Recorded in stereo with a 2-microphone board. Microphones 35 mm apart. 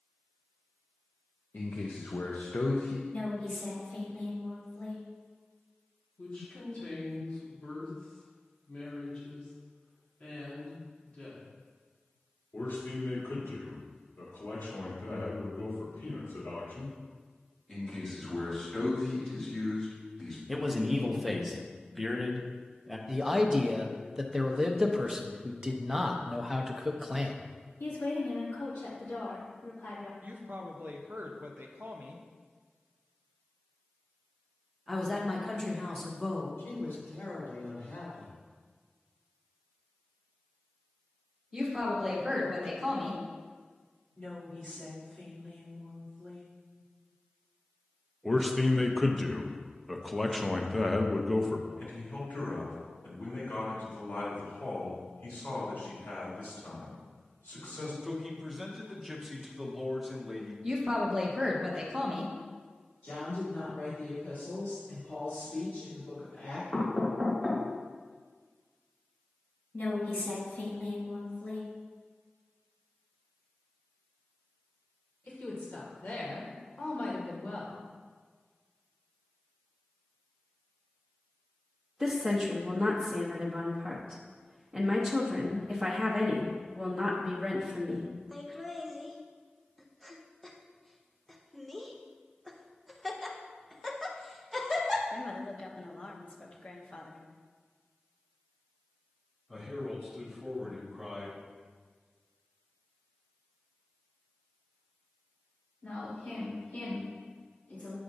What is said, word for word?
In cases where stove heat, No, he said faintly and mournfully. which contains birth, marriages, and death. Worst thing they could do, a collection like that would go for peanuts at auction. In cases where stove heat is used, these... It was an evil face, bearded. The idea that there lived a person who did not know how to cook clam. He's waiting in a coach at the door, replied Webner. You've probably heard what they call me. I was at my country house in Bow. She was terribly unhappy. You've probably heard what they call me. No, he said faintly and mournfully. Worst thing they could do, a collection like that would go for... And he helped her up, and when they got into the light of the hall, he saw that she had this time success. So he presented the gypsy to the lords and ladies. You've probably heard what they call me. John did not write the epistles and Paul's speech in the book of Acts. No, he said faintly and mournfully. If you had stopped there, all might have been well. This century will not stand at a run apart, and my children, if I have any, will not be rent from me. I'm crazy. Me? Grandmother looked up in alarm and spoke to grandfather. A herald stood forward and cried, "No, him, him. It's a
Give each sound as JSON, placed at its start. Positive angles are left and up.
{"t": 1.5, "sound": "a man speaking", "side_deg": 70, "distance_m": 0.6}
{"t": 3.1, "sound": "a woman speaking", "side_deg": 50, "distance_m": 2.5}
{"t": 6.2, "sound": "a woman speaking", "side_deg": 40, "distance_m": 1.7}
{"t": 12.5, "sound": "a man speaking", "side_deg": 80, "distance_m": 2.5}
{"t": 17.7, "sound": "a man speaking", "side_deg": 20, "distance_m": 2.0}
{"t": 20.5, "sound": "a man speaking", "side_deg": -10, "distance_m": 0.7}
{"t": 23.1, "sound": "a man speaking", "side_deg": -20, "distance_m": 0.6}
{"t": 27.8, "sound": "a woman speaking", "side_deg": 65, "distance_m": 2.0}
{"t": 30.2, "sound": "a woman speaking", "side_deg": -55, "distance_m": 0.7}
{"t": 34.9, "sound": "a woman speaking", "side_deg": 15, "distance_m": 1.0}
{"t": 36.6, "sound": "a man speaking", "side_deg": 80, "distance_m": 2.5}
{"t": 41.5, "sound": "a woman speaking", "side_deg": -20, "distance_m": 1.6}
{"t": 44.1, "sound": "a woman speaking", "side_deg": 55, "distance_m": 2.5}
{"t": 48.2, "sound": "a man speaking", "side_deg": 5, "distance_m": 0.6}
{"t": 51.8, "sound": "a man speaking", "side_deg": 75, "distance_m": 2.5}
{"t": 58.0, "sound": "a man speaking", "side_deg": -10, "distance_m": 0.9}
{"t": 60.6, "sound": "a woman speaking", "side_deg": -20, "distance_m": 0.8}
{"t": 63.0, "sound": "a woman speaking", "side_deg": 80, "distance_m": 2.5}
{"t": 66.7, "sound": "knocking", "side_deg": 25, "distance_m": 1.7}
{"t": 69.7, "sound": "a woman speaking", "side_deg": 60, "distance_m": 1.8}
{"t": 75.3, "sound": "a woman speaking", "side_deg": 45, "distance_m": 1.1}
{"t": 82.0, "sound": "a woman speaking", "side_deg": -15, "distance_m": 0.7}
{"t": 88.3, "sound": "laughter", "side_deg": 5, "distance_m": 0.8}
{"t": 95.1, "sound": "a woman speaking", "side_deg": 30, "distance_m": 0.8}
{"t": 99.5, "sound": "a man speaking", "side_deg": -20, "distance_m": 3.0}
{"t": 105.8, "sound": "a woman speaking", "side_deg": 60, "distance_m": 2.5}